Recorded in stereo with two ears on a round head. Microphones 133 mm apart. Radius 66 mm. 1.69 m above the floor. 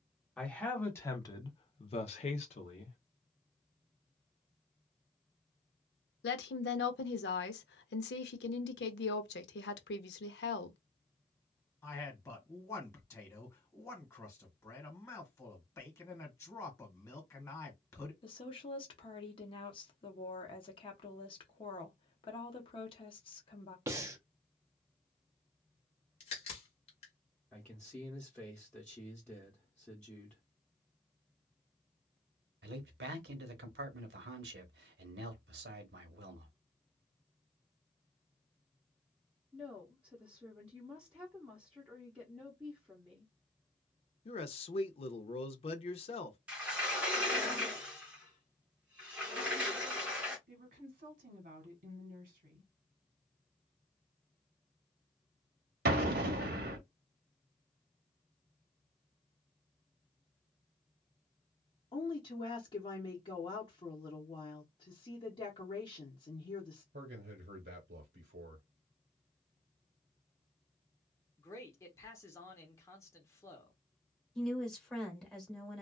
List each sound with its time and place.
0.4 s a man speaking: 5° left (ahead or behind), 1.0 m; by 3.0 s 45° left (ahead or behind), 0.8 m
6.2 s a woman speaking: 85° left, 0.6 m
11.8 s a man speaking: 20° left (ahead or behind), 1.4 m
18.2 s a woman speaking: 35° left (ahead or behind), 0.8 m
23.9 s breathing: 20° right (ahead or behind), 0.6 m
26.2 s a crack: 40° left (ahead or behind), 1.2 m
27.5 s a man speaking: 10° left (ahead or behind), 0.8 m
32.6 s a man speaking: 85° right, 0.8 m
39.5 s a woman speaking: 5° right (ahead or behind), 0.7 m
44.2 s a man speaking: 40° left (ahead or behind), 0.6 m
46.5 s a sliding door: 10° right (ahead or behind), 1.2 m
50.5 s a woman speaking: 60° right (ahead or behind), 1.3 m
55.9 s an explosion: 70° right (ahead or behind), 0.8 m
61.9 s a woman speaking: 30° left (ahead or behind), 0.8 m
66.9 s a man speaking: 75° right (ahead or behind), 0.9 m
71.4 s a man speaking: 20° left (ahead or behind), 0.9 m
74.3 s a woman speaking: centre (ahead or behind), 0.9 m